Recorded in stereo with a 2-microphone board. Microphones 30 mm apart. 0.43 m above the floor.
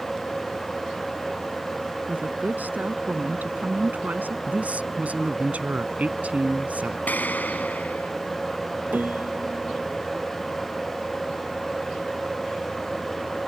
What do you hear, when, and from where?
2.1 s a woman speaking: 75° right (ahead or behind)
4.5 s a man speaking: 55° right (ahead or behind)
7.1 s an explosion: 75° left (ahead or behind)
8.9 s a piano: 75° right (ahead or behind)